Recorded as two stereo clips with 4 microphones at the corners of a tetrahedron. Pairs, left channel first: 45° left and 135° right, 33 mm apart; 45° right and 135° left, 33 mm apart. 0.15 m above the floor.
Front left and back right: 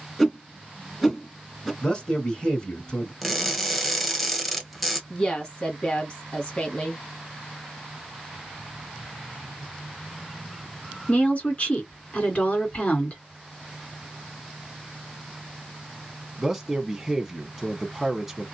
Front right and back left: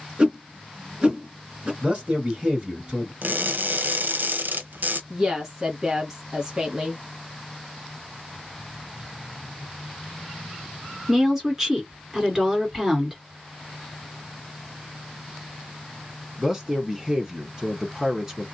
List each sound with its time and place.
0.2 s a whoosh: 125° left, 1.6 m
1.8 s a man speaking: 95° left, 2 m
3.2 s crushing: 130° left, 1.0 m
5.1 s a woman speaking: 70° left, 1.3 m
11.1 s a woman speaking: 65° left, 2 m
16.4 s a man speaking: 165° left, 1.0 m